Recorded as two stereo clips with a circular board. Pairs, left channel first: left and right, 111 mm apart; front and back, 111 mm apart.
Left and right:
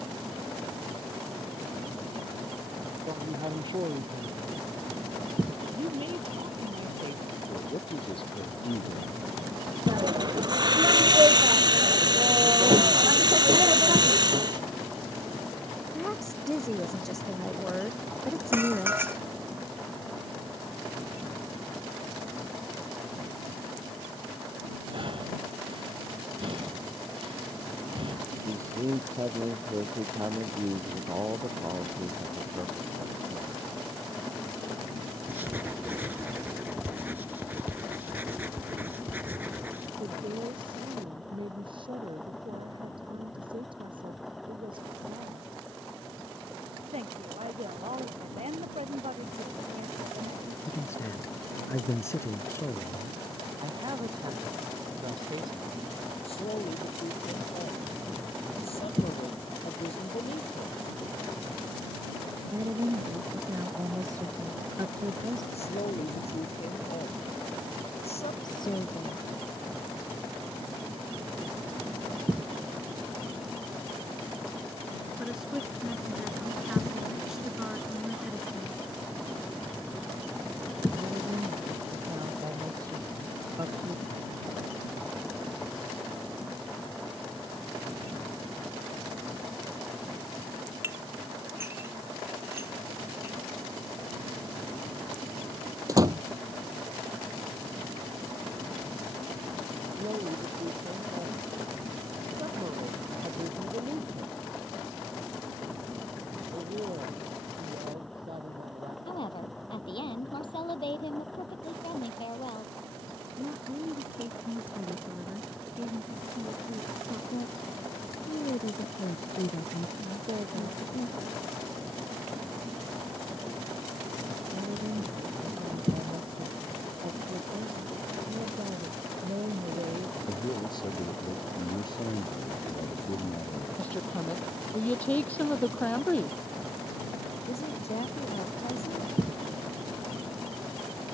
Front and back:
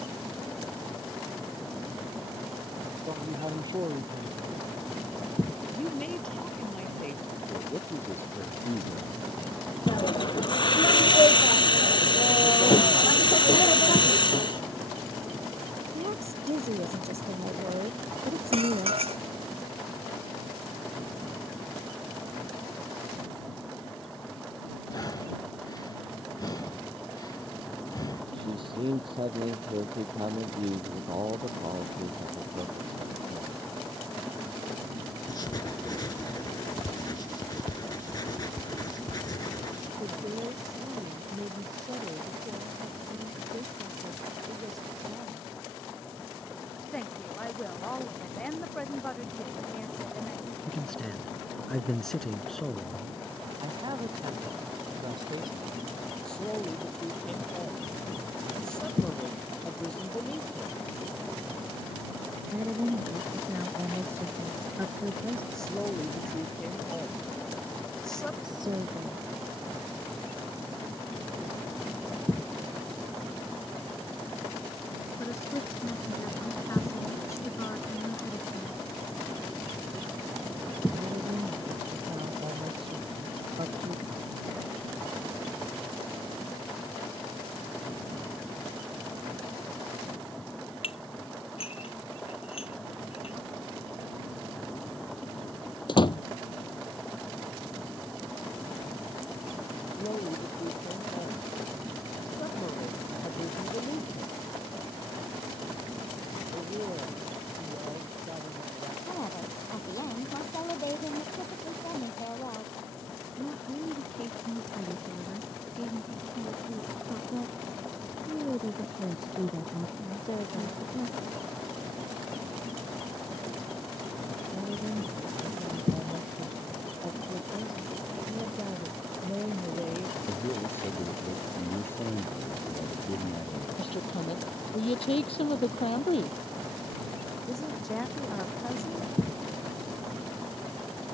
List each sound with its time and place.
2.9 s a man speaking: 130° right
5.6 s a woman speaking: 80° right
7.5 s a man speaking: 65° left
9.9 s a hiss: 40° right
15.9 s a woman speaking: 175° left
18.5 s dishes clattering: 160° right
24.9 s breathing: 55° right
28.3 s a man speaking: 150° right
35.3 s writing: 25° right
40.0 s a woman speaking: 125° right
46.9 s a woman speaking: 80° right
50.7 s a man speaking: 80° left
53.6 s a man speaking: 135° right
56.2 s a woman speaking: 80° left
62.5 s a woman speaking: 125° right
65.5 s a woman speaking: 85° left
68.4 s a woman speaking: 135° left
75.2 s a woman speaking: 10° right
81.0 s a woman speaking: 145° right
90.8 s dishes clattering: 25° right
95.9 s a door slam: 35° right
99.8 s a woman speaking: 45° right
106.5 s a man speaking: 125° right
109.0 s a woman speaking: 55° left
113.4 s a woman speaking: 70° right
117.3 s a woman speaking: 95° left
120.1 s a woman speaking: 55° right
124.5 s a woman speaking: 100° right
130.2 s a man speaking: 65° left
133.8 s a woman speaking: 15° left
137.5 s a woman speaking: 90° left